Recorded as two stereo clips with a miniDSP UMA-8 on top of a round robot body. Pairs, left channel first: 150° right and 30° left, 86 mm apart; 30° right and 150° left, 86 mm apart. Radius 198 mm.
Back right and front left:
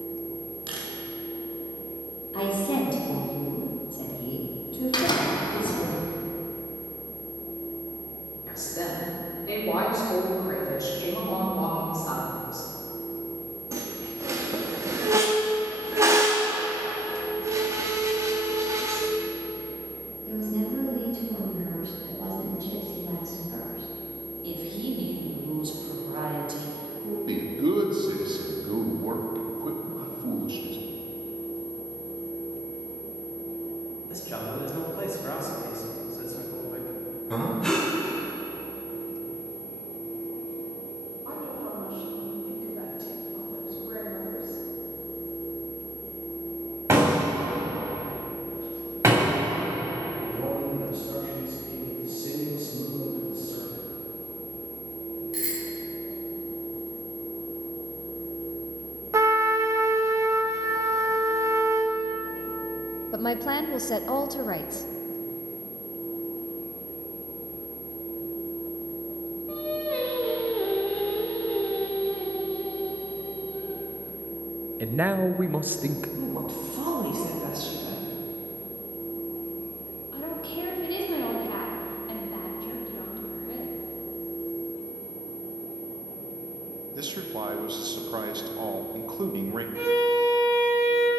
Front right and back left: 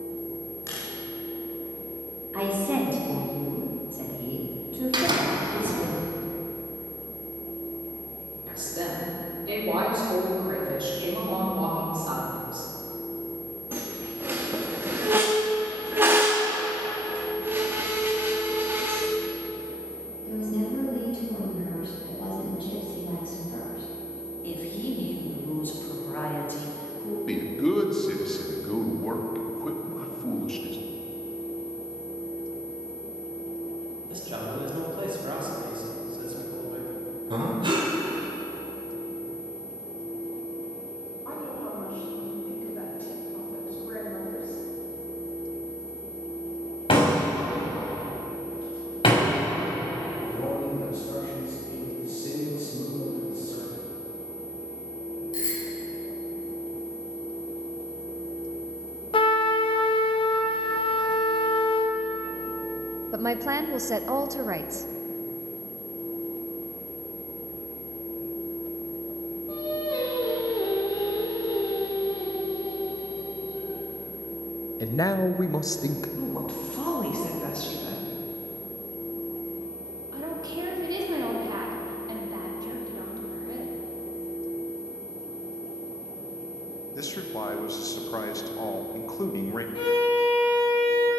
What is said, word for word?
"I sent for you," said he, "to fill his room." Just then, a wise old crayfish came along walking sideways. There was never a lady to own hers that wasn't a gypsy last and first. If he knew the rules of propriety, I'll be a good citizen and go to work and quit my foolishness. This jungle is no place for us, at least, said Sir Goldwick. Huh? I don't know how much you think of that tip of his grandmother's. Following the instructions in the seamless movement of the circle. But my plan will set all to rights. And now we must think. Oh, what folly, said Bathsheba. I don't care if it is my old cat, and that jerked it onto her head. This reply was a surprise to all, including Ring.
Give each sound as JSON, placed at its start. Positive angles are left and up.
{"t": 0.7, "sound": "a camera shutter", "azimuth_deg": 25, "distance_m": 2.5}
{"t": 2.3, "sound": "a woman speaking", "azimuth_deg": -140, "distance_m": 2.0}
{"t": 4.9, "sound": "a door slam", "azimuth_deg": 180, "distance_m": 1.4}
{"t": 8.5, "sound": "a woman speaking", "azimuth_deg": 170, "distance_m": 4.0}
{"t": 13.7, "sound": "a squeak", "azimuth_deg": 85, "distance_m": 0.5}
{"t": 20.2, "sound": "a woman speaking", "azimuth_deg": -20, "distance_m": 5.5}
{"t": 24.4, "sound": "a woman speaking", "azimuth_deg": 40, "distance_m": 2.5}
{"t": 27.3, "sound": "a man speaking", "azimuth_deg": 55, "distance_m": 1.6}
{"t": 34.1, "sound": "a man speaking", "azimuth_deg": 150, "distance_m": 2.5}
{"t": 37.3, "sound": "breathing", "azimuth_deg": 125, "distance_m": 1.8}
{"t": 41.2, "sound": "a woman speaking", "azimuth_deg": 40, "distance_m": 5.0}
{"t": 46.9, "sound": "a door slam", "azimuth_deg": -25, "distance_m": 5.0}
{"t": 50.2, "sound": "a man speaking", "azimuth_deg": 0, "distance_m": 5.0}
{"t": 55.3, "sound": "a bicycle bell", "azimuth_deg": -55, "distance_m": 6.0}
{"t": 59.1, "sound": "a trumpet", "azimuth_deg": -25, "distance_m": 0.8}
{"t": 63.1, "sound": "a woman speaking", "azimuth_deg": -165, "distance_m": 0.7}
{"t": 69.5, "sound": "singing", "azimuth_deg": -75, "distance_m": 1.4}
{"t": 74.8, "sound": "a man speaking", "azimuth_deg": -30, "distance_m": 0.8}
{"t": 76.2, "sound": "a woman speaking", "azimuth_deg": 45, "distance_m": 2.0}
{"t": 80.1, "sound": "a woman speaking", "azimuth_deg": -175, "distance_m": 2.0}
{"t": 87.0, "sound": "a man speaking", "azimuth_deg": 15, "distance_m": 1.1}
{"t": 89.8, "sound": "a violin", "azimuth_deg": -30, "distance_m": 4.5}